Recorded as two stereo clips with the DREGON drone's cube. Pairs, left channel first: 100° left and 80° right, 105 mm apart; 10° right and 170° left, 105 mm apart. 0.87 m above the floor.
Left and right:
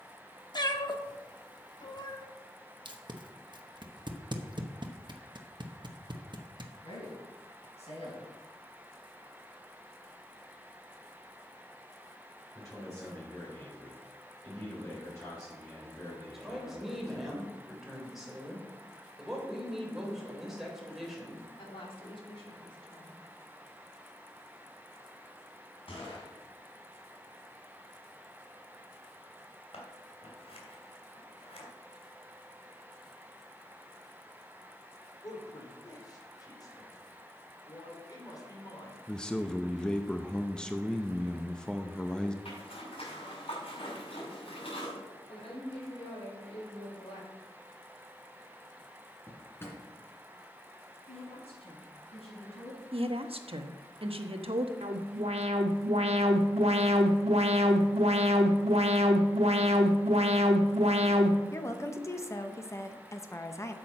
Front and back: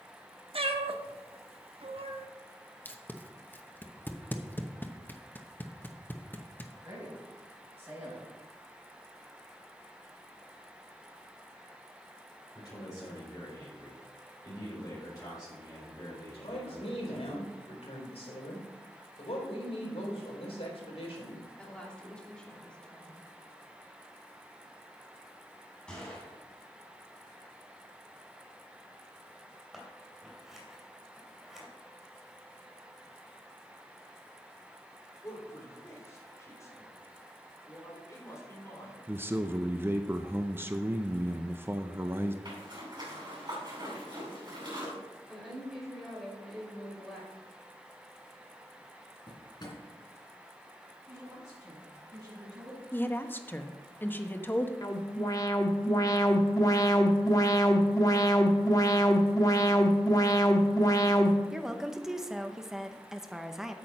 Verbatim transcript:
Great. Sam. You told us something very angry. Indeed, a later toxic and very big. Oh, it's me, ma'am, returned the sailor. What we need most on this expedition. At last it was Richard's turn. What a pretty place, she exclaimed. Well, it must be mine. The silvery vapor hung serenely on the fog horizon. He had asked her, and she had told him. Wow, wow, wow, wow, wow, wow, wow, wow, wow. You're welcome to do so, he said, as far as I am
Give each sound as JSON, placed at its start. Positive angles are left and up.
{"t": 0.5, "sound": "a cat meowing", "azimuth_deg": 145, "distance_m": 0.9}
{"t": 2.9, "sound": "tape being pulled", "azimuth_deg": -75, "distance_m": 0.9}
{"t": 6.8, "sound": "a man speaking", "azimuth_deg": 100, "distance_m": 5.5}
{"t": 12.6, "sound": "a man speaking", "azimuth_deg": 45, "distance_m": 4.0}
{"t": 16.3, "sound": "a woman speaking", "azimuth_deg": 10, "distance_m": 3.5}
{"t": 21.6, "sound": "a woman speaking", "azimuth_deg": 70, "distance_m": 2.5}
{"t": 25.9, "sound": "a gunshot", "azimuth_deg": 70, "distance_m": 4.0}
{"t": 29.7, "sound": "scissors", "azimuth_deg": 85, "distance_m": 2.5}
{"t": 35.2, "sound": "a man speaking", "azimuth_deg": 50, "distance_m": 3.0}
{"t": 39.1, "sound": "a man speaking", "azimuth_deg": 165, "distance_m": 0.6}
{"t": 42.5, "sound": "a zipper", "azimuth_deg": 125, "distance_m": 6.0}
{"t": 45.3, "sound": "a woman speaking", "azimuth_deg": 80, "distance_m": 5.0}
{"t": 49.3, "sound": "a drawer", "azimuth_deg": 35, "distance_m": 2.5}
{"t": 51.1, "sound": "a woman speaking", "azimuth_deg": 115, "distance_m": 6.0}
{"t": 52.9, "sound": "a woman speaking", "azimuth_deg": -80, "distance_m": 0.9}
{"t": 54.8, "sound": "an alarm", "azimuth_deg": -65, "distance_m": 1.0}
{"t": 61.5, "sound": "a woman speaking", "azimuth_deg": 85, "distance_m": 0.7}